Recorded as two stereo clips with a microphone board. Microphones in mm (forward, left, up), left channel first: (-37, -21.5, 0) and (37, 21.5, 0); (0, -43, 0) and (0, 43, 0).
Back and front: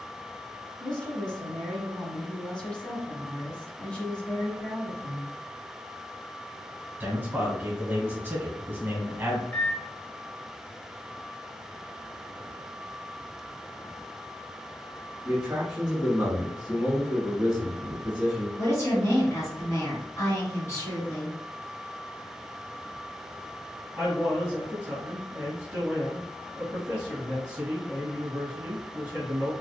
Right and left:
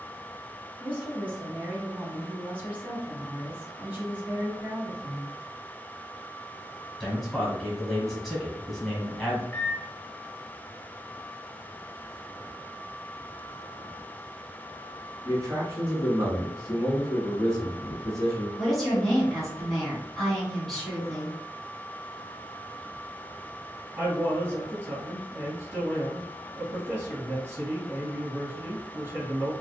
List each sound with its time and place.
0.8 s a woman speaking: 140° left, 1.1 m
7.0 s a man speaking: straight ahead, 1.1 m
9.5 s a microwave: 135° right, 0.8 m
15.2 s a man speaking: 100° left, 1.4 m
18.6 s a woman speaking: straight behind, 1.3 m
24.0 s a man speaking: 80° left, 1.4 m